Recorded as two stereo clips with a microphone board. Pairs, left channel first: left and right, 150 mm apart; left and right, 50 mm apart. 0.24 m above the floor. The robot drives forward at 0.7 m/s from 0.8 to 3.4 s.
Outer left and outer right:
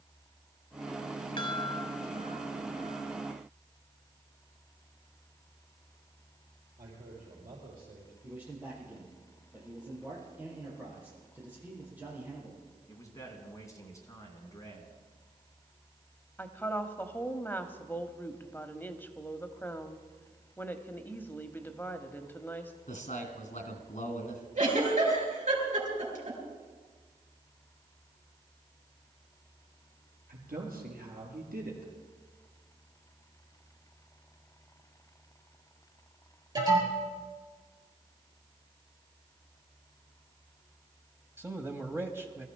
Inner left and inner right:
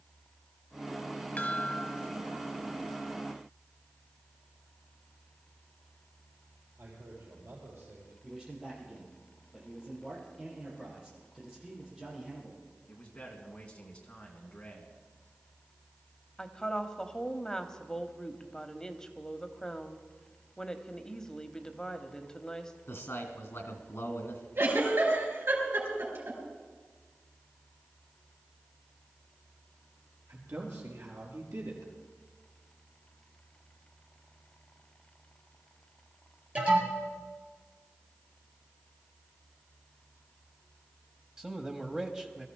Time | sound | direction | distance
1.4 | a chime | 35° left (ahead or behind) | 0.9 m
6.8 | a man speaking | 75° right (ahead or behind) | 5.5 m
8.2 | a man speaking | 10° right (ahead or behind) | 6.5 m
12.9 | a man speaking | 20° left (ahead or behind) | 3 m
16.4 | a woman speaking | 15° left (ahead or behind) | 0.9 m
22.9 | a man speaking | 55° left (ahead or behind) | 2.5 m
24.6 | a giggle | 55° right (ahead or behind) | 4.5 m
30.3 | a man speaking | 75° right (ahead or behind) | 4 m
36.5 | an alarm | 25° right (ahead or behind) | 6 m
41.4 | a man speaking | 15° right (ahead or behind) | 1.0 m